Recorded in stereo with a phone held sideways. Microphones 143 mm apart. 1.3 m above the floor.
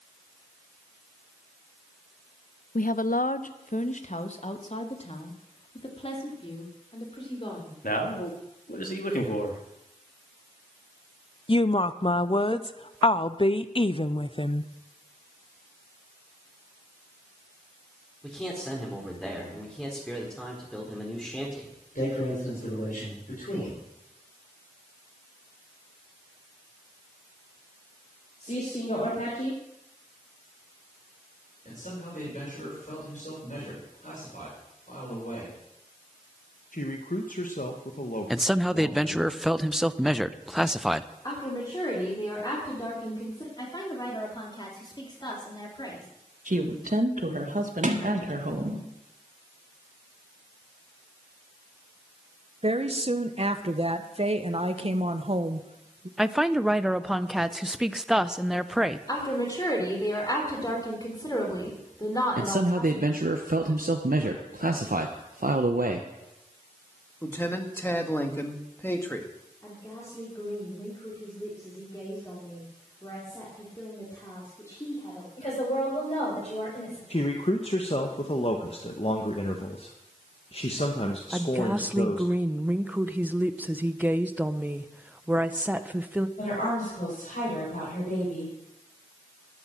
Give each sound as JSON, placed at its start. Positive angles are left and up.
{"t": 2.8, "sound": "a woman speaking", "side_deg": 70, "distance_m": 0.5}
{"t": 7.8, "sound": "a man speaking", "side_deg": 80, "distance_m": 2.5}
{"t": 11.5, "sound": "a woman speaking", "side_deg": 40, "distance_m": 0.5}
{"t": 18.2, "sound": "a man speaking", "side_deg": 5, "distance_m": 4.0}
{"t": 21.9, "sound": "a man speaking", "side_deg": 80, "distance_m": 5.5}
{"t": 28.4, "sound": "a man speaking", "side_deg": 50, "distance_m": 2.5}
{"t": 31.6, "sound": "a man speaking", "side_deg": 60, "distance_m": 5.5}
{"t": 36.7, "sound": "a man speaking", "side_deg": 70, "distance_m": 1.1}
{"t": 38.3, "sound": "a man speaking", "side_deg": -5, "distance_m": 0.5}
{"t": 41.2, "sound": "a woman speaking", "side_deg": 30, "distance_m": 3.0}
{"t": 43.6, "sound": "a woman speaking", "side_deg": 30, "distance_m": 3.5}
{"t": 46.5, "sound": "a woman speaking", "side_deg": -65, "distance_m": 1.8}
{"t": 47.8, "sound": "a sliding door", "side_deg": -60, "distance_m": 1.8}
{"t": 52.6, "sound": "a woman speaking", "side_deg": -45, "distance_m": 1.1}
{"t": 56.2, "sound": "a woman speaking", "side_deg": -5, "distance_m": 0.6}
{"t": 59.1, "sound": "a woman speaking", "side_deg": 25, "distance_m": 3.5}
{"t": 62.4, "sound": "a man speaking", "side_deg": -80, "distance_m": 0.8}
{"t": 67.2, "sound": "a man speaking", "side_deg": 15, "distance_m": 1.7}
{"t": 69.6, "sound": "a woman speaking", "side_deg": 20, "distance_m": 3.5}
{"t": 75.4, "sound": "a woman speaking", "side_deg": 50, "distance_m": 7.5}
{"t": 77.1, "sound": "a man speaking", "side_deg": 45, "distance_m": 1.1}
{"t": 81.3, "sound": "a woman speaking", "side_deg": -10, "distance_m": 0.8}
{"t": 86.4, "sound": "a woman speaking", "side_deg": 65, "distance_m": 7.0}